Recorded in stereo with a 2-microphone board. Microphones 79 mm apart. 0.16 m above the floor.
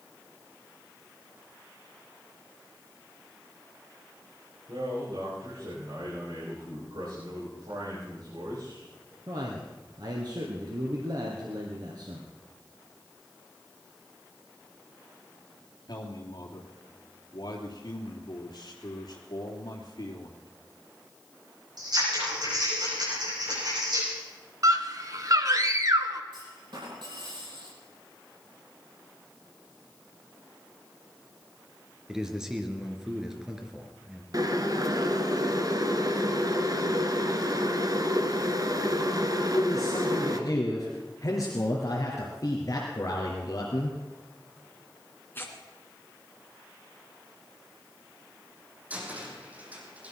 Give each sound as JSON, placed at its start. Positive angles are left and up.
{"t": 4.7, "sound": "a man speaking", "side_deg": -60, "distance_m": 6.5}
{"t": 9.3, "sound": "a man speaking", "side_deg": -55, "distance_m": 2.5}
{"t": 15.9, "sound": "a man speaking", "side_deg": 65, "distance_m": 3.5}
{"t": 21.8, "sound": "scissors", "side_deg": -55, "distance_m": 9.5}
{"t": 24.6, "sound": "a scream", "side_deg": -45, "distance_m": 1.6}
{"t": 26.3, "sound": "a clunk", "side_deg": -70, "distance_m": 5.5}
{"t": 32.1, "sound": "a man speaking", "side_deg": -5, "distance_m": 2.5}
{"t": 34.3, "sound": "boiling", "side_deg": -50, "distance_m": 1.3}
{"t": 39.4, "sound": "a man speaking", "side_deg": 45, "distance_m": 3.0}
{"t": 45.4, "sound": "tearing paper", "side_deg": 30, "distance_m": 2.5}
{"t": 48.9, "sound": "a cupboard door", "side_deg": -15, "distance_m": 3.5}